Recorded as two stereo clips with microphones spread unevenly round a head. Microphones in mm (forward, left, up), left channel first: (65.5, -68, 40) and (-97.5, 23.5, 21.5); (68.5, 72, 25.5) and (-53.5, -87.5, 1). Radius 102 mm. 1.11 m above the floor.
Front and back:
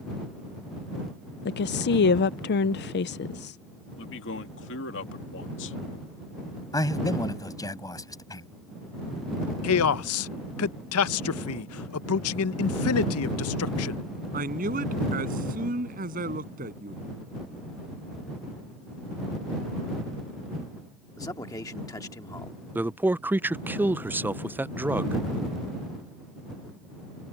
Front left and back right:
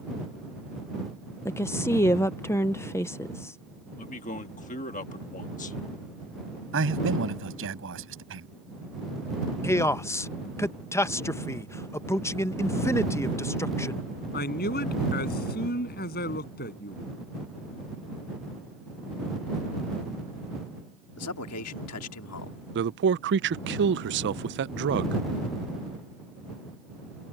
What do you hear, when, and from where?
1.4 s a woman speaking: 30° right
4.0 s a man speaking: straight ahead
6.7 s a man speaking: 100° right
9.6 s a man speaking: 25° right
14.3 s a man speaking: 100° left
21.2 s a man speaking: 45° left
22.8 s a man speaking: 135° right